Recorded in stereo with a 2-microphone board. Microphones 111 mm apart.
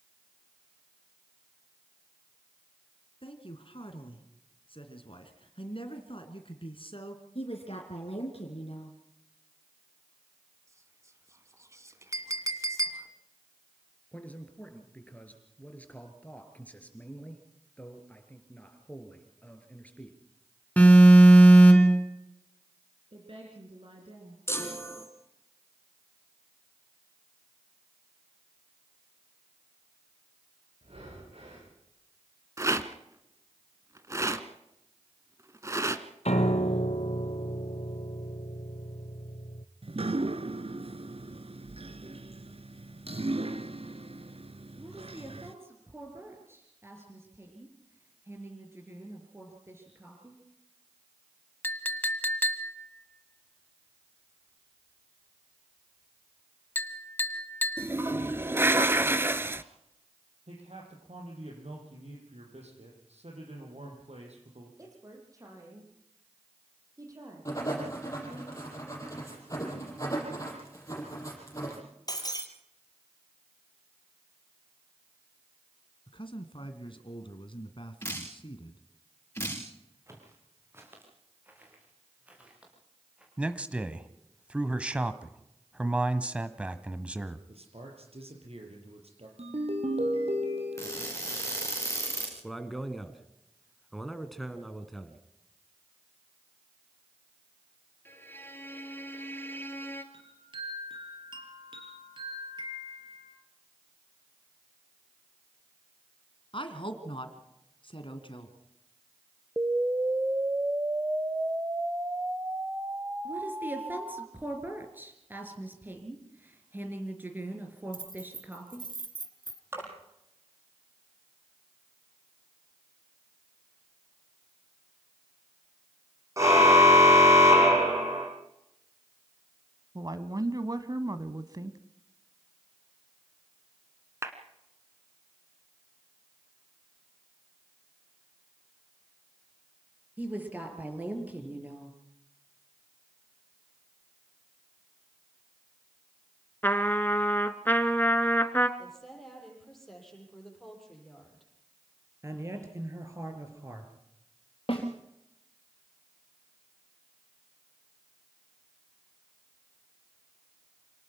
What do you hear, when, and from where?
3.2 s a man speaking: 55° left (ahead or behind), 3 m
7.3 s a woman speaking: 60° left (ahead or behind), 3 m
10.7 s whispering: 25° right (ahead or behind), 2.0 m
12.1 s a clink: 30° right (ahead or behind), 1.4 m
14.1 s a man speaking: 15° left (ahead or behind), 3.5 m
20.8 s an alarm: 15° left (ahead or behind), 3.5 m
23.1 s a woman speaking: 55° right (ahead or behind), 3.5 m
24.5 s a chime: 20° left (ahead or behind), 2.5 m
30.8 s breathing: 65° right (ahead or behind), 9 m
32.6 s a rattle: 25° right (ahead or behind), 1.2 m
36.2 s a piano: 85° left, 1.4 m
39.8 s dripping: 65° right (ahead or behind), 0.9 m
44.8 s a woman speaking: 20° right (ahead or behind), 4 m
51.6 s a clink: 15° left (ahead or behind), 1.1 m
57.8 s a toilet flushing: 20° right (ahead or behind), 0.9 m
60.5 s a man speaking: 75° right (ahead or behind), 8 m
64.8 s a woman speaking: 30° right (ahead or behind), 7.5 m
67.5 s writing: 30° left (ahead or behind), 7 m
72.1 s breaking glass: 35° left (ahead or behind), 3 m
76.1 s a man speaking: 50° left (ahead or behind), 1.7 m
78.0 s dripping: 25° left (ahead or behind), 7 m
80.1 s footsteps: 25° right (ahead or behind), 7 m; by 83.3 s 10° right (ahead or behind), 9 m
83.4 s a man speaking: 10° right (ahead or behind), 1.0 m
87.5 s a man speaking: 65° right (ahead or behind), 5.5 m
89.4 s a ringtone: 70° right (ahead or behind), 3.5 m
90.8 s crushing: 25° left (ahead or behind), 6 m
92.4 s a man speaking: centre (ahead or behind), 1.9 m
98.0 s a violin: 20° left (ahead or behind), 1.9 m
100.1 s a chime: 50° right (ahead or behind), 4 m
106.5 s a woman speaking: 50° left (ahead or behind), 2.5 m
109.6 s an explosion: 20° right (ahead or behind), 0.7 m
113.2 s a woman speaking: 20° right (ahead or behind), 4 m
117.9 s keys jangling: 40° left (ahead or behind), 1.7 m
119.7 s a splash: 20° right (ahead or behind), 6.5 m
126.4 s a car horn: 30° right (ahead or behind), 6.5 m
129.9 s a woman speaking: 35° right (ahead or behind), 1.2 m
134.2 s a clap: 25° right (ahead or behind), 1.8 m
140.2 s a woman speaking: 15° right (ahead or behind), 5 m
146.6 s a trumpet: 20° left (ahead or behind), 1.1 m
148.8 s a woman speaking: 5° left (ahead or behind), 7 m
152.2 s a man speaking: 25° right (ahead or behind), 4 m
154.7 s a snare drum: 55° left (ahead or behind), 4 m